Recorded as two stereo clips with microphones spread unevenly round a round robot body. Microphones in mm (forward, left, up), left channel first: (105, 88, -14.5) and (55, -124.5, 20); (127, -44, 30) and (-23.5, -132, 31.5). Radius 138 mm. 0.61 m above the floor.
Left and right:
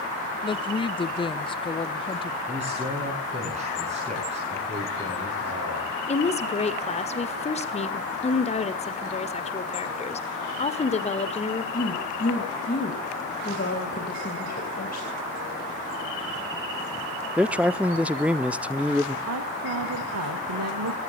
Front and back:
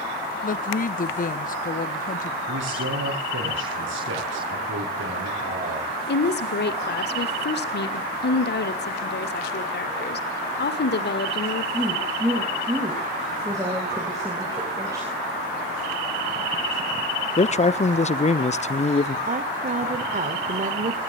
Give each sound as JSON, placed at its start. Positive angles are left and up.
{"t": 0.4, "sound": "a woman speaking", "azimuth_deg": 25, "distance_m": 0.8}
{"t": 2.5, "sound": "a man speaking", "azimuth_deg": -170, "distance_m": 8.0}
{"t": 6.1, "sound": "a woman speaking", "azimuth_deg": 25, "distance_m": 1.9}
{"t": 11.7, "sound": "a woman speaking", "azimuth_deg": 135, "distance_m": 3.5}
{"t": 17.4, "sound": "a man speaking", "azimuth_deg": -15, "distance_m": 0.9}
{"t": 19.3, "sound": "a woman speaking", "azimuth_deg": -110, "distance_m": 2.0}